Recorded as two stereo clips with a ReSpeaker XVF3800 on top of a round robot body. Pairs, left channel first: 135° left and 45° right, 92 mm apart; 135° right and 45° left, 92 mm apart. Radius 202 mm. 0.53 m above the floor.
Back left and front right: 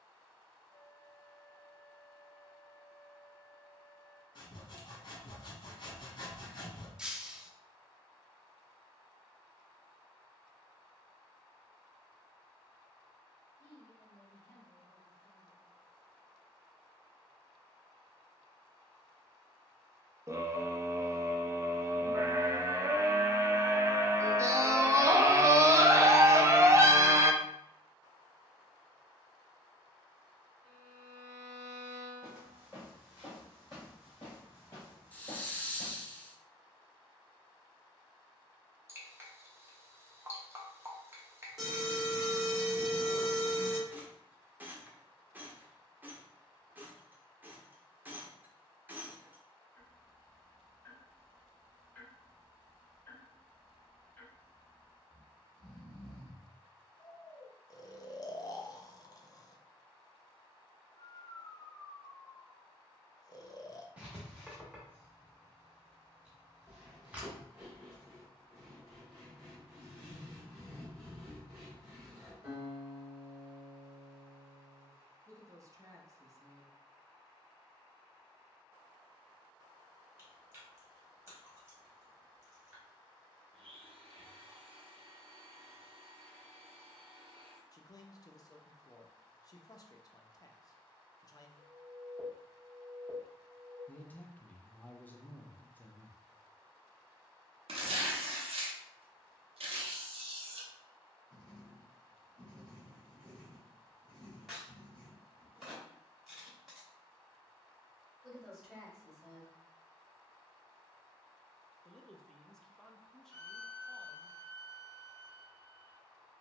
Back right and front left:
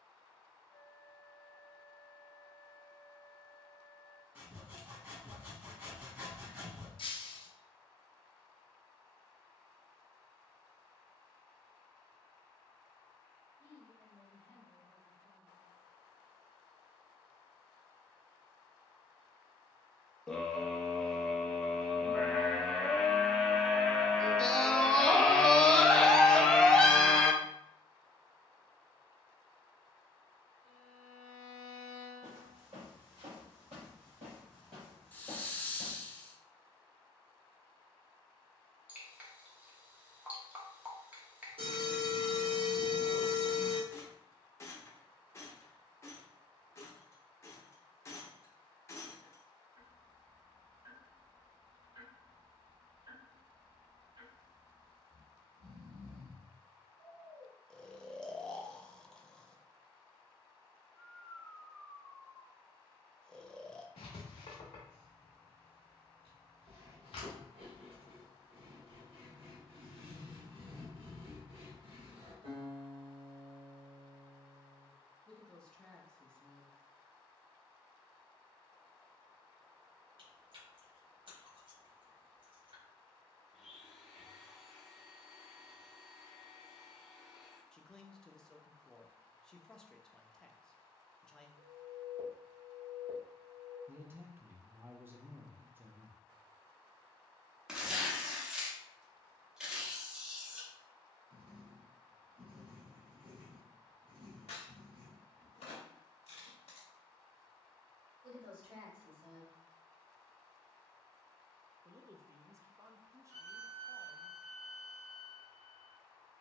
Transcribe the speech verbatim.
Sì, è vero, onestamente. Look at those tracks, he said. She clings to the silken floor. She frustrates my attacks. She tries... They attacked me when I was annoyed at them. Look at those tracks, he said. The little fiends keep on pinching you, clawing.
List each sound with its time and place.
0.7 s a flute: straight behind, 0.8 m
4.3 s sawing: 110° left, 1.3 m
7.0 s breaking glass: 125° right, 0.6 m
13.6 s a woman speaking: 170° right, 1.4 m
20.3 s a scream: 55° right, 0.7 m
30.6 s a violin: 145° right, 0.6 m
32.2 s footsteps: 35° left, 1.9 m; by 36.0 s 175° right, 0.8 m
35.1 s a hiss: straight behind, 0.9 m
38.9 s dripping: 10° right, 1.2 m
41.6 s an alarm: 40° left, 1.2 m
43.9 s a rattle: 100° right, 1.0 m
49.8 s ticking: 70° left, 1.1 m
55.1 s snoring: 70° left, 1.1 m
57.7 s snoring: 145° left, 0.7 m
64.0 s writing: 125° right, 0.6 m
66.7 s cutlery clinking: 40° left, 1.5 m
72.4 s a guitar: 30° left, 1.5 m
75.3 s a woman speaking: 60° right, 0.9 m
80.2 s chewing: 20° left, 1.4 m
83.5 s a blender: 45° right, 0.8 m
87.7 s a man speaking: 145° left, 0.7 m
91.6 s an alarm: 55° left, 1.7 m
93.9 s a man speaking: 85° left, 0.7 m
97.7 s tearing paper: 40° right, 0.7 m
101.3 s writing: 50° left, 1.8 m
104.5 s a crack: 135° right, 0.5 m
108.2 s a woman speaking: 40° left, 2.0 m
111.8 s a man speaking: 55° left, 0.7 m
113.3 s a violin: 60° left, 0.5 m